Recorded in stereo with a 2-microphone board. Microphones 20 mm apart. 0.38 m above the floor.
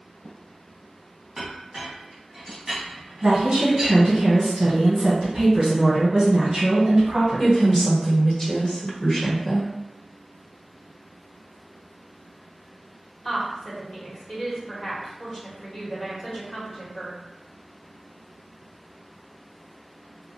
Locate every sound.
1.4 s a clink: 15° right (ahead or behind), 1.7 m
3.2 s a woman speaking: 45° right (ahead or behind), 1.9 m
7.4 s a woman speaking: 35° left (ahead or behind), 1.1 m
13.2 s a woman speaking: 30° left (ahead or behind), 1.1 m